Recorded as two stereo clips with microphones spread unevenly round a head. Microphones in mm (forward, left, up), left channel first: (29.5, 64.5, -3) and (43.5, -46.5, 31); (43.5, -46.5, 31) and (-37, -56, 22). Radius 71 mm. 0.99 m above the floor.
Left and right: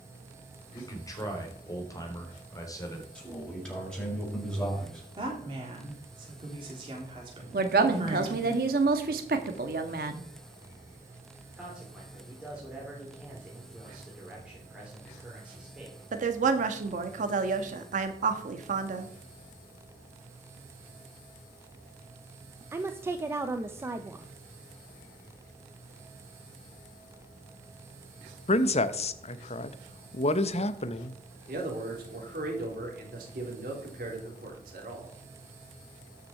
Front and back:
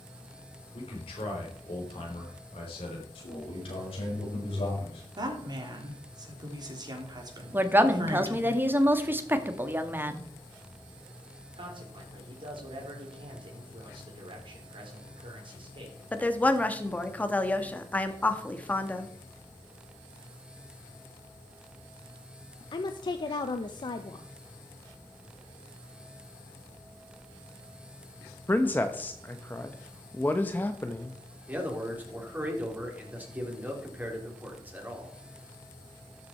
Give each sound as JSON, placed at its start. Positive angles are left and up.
{"t": 0.7, "sound": "a man speaking", "azimuth_deg": 40, "distance_m": 3.5}
{"t": 3.1, "sound": "a man speaking", "azimuth_deg": 15, "distance_m": 5.5}
{"t": 5.2, "sound": "a woman speaking", "azimuth_deg": -145, "distance_m": 3.0}
{"t": 7.5, "sound": "a woman speaking", "azimuth_deg": -110, "distance_m": 1.5}
{"t": 11.6, "sound": "a man speaking", "azimuth_deg": -170, "distance_m": 3.5}
{"t": 16.1, "sound": "a woman speaking", "azimuth_deg": -65, "distance_m": 1.7}
{"t": 22.7, "sound": "a woman speaking", "azimuth_deg": -5, "distance_m": 0.8}
{"t": 28.5, "sound": "a man speaking", "azimuth_deg": 80, "distance_m": 0.8}
{"t": 31.5, "sound": "a man speaking", "azimuth_deg": -105, "distance_m": 3.5}